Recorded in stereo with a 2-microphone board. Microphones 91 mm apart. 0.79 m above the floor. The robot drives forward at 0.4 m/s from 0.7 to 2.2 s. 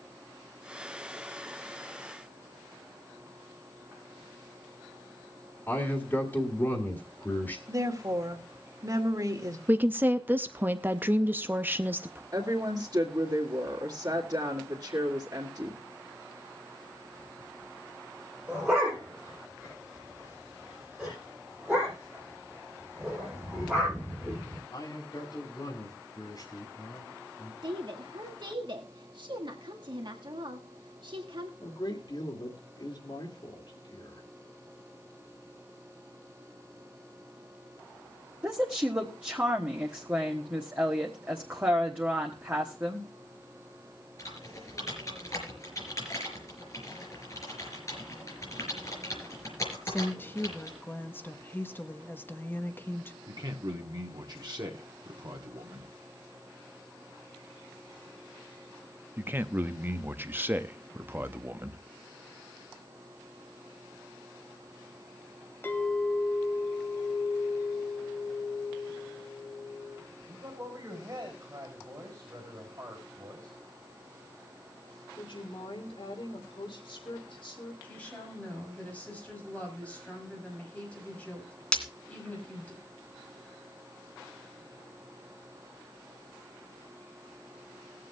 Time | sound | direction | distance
5.7 | a man speaking | 25° left (ahead or behind) | 2 m
7.7 | a woman speaking | 45° right (ahead or behind) | 2 m
9.7 | a woman speaking | 20° right (ahead or behind) | 0.5 m
12.3 | a woman speaking | 40° right (ahead or behind) | 2.5 m
18.5 | a dog barking | 15° right (ahead or behind) | 9 m
24.7 | a man speaking | 45° left (ahead or behind) | 4 m
27.6 | a woman speaking | 55° right (ahead or behind) | 1.5 m
31.6 | a man speaking | 60° left (ahead or behind) | 2.5 m
38.4 | a woman speaking | 20° right (ahead or behind) | 1.2 m
44.2 | typing on a keyboard | 35° left (ahead or behind) | 5 m
49.9 | a woman speaking | 25° left (ahead or behind) | 1.1 m
53.3 | a man speaking | 55° right (ahead or behind) | 1.5 m
59.2 | a man speaking | 25° right (ahead or behind) | 0.8 m
65.6 | a clink | 25° left (ahead or behind) | 2.5 m
70.3 | a man speaking | 35° right (ahead or behind) | 4 m
75.2 | a woman speaking | 75° left (ahead or behind) | 3 m
77.8 | a woman speaking | 15° left (ahead or behind) | 6 m
81.7 | breaking glass | 10° left (ahead or behind) | 2.5 m